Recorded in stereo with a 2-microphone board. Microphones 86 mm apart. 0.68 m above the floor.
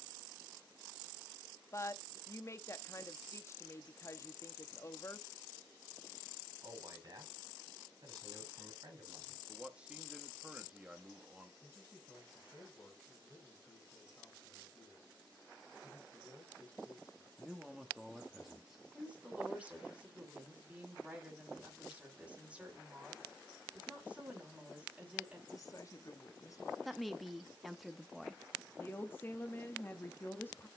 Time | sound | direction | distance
1.7 | a woman speaking | 35° left (ahead or behind) | 0.7 m
6.6 | a man speaking | 50° right (ahead or behind) | 4 m
9.5 | a man speaking | 15° right (ahead or behind) | 1.0 m
11.6 | a man speaking | 15° left (ahead or behind) | 3 m
17.4 | a man speaking | 5° right (ahead or behind) | 1.0 m
18.9 | a woman speaking | 10° right (ahead or behind) | 5 m
25.5 | a woman speaking | 40° left (ahead or behind) | 1.3 m
26.9 | a woman speaking | centre (ahead or behind) | 0.7 m
28.8 | a woman speaking | 25° left (ahead or behind) | 0.9 m